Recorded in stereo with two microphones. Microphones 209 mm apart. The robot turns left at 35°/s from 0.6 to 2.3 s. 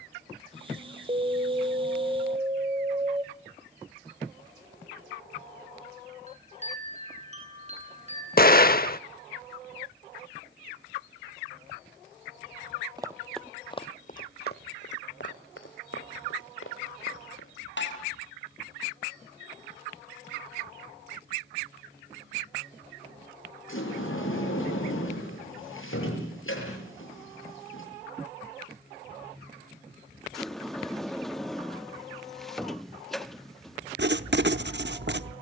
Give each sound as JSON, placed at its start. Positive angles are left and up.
{"t": 1.1, "sound": "an alarm", "side_deg": -25, "distance_m": 0.8}
{"t": 6.3, "sound": "a chime", "side_deg": -30, "distance_m": 10.0}
{"t": 8.4, "sound": "an explosion", "side_deg": 45, "distance_m": 0.7}
{"t": 13.0, "sound": "running footsteps", "side_deg": -20, "distance_m": 1.3}
{"t": 17.8, "sound": "tapping", "side_deg": 60, "distance_m": 7.0}
{"t": 23.7, "sound": "a sliding door", "side_deg": 75, "distance_m": 8.5}
{"t": 30.3, "sound": "a sliding door", "side_deg": 0, "distance_m": 0.8}
{"t": 34.0, "sound": "writing", "side_deg": -55, "distance_m": 0.8}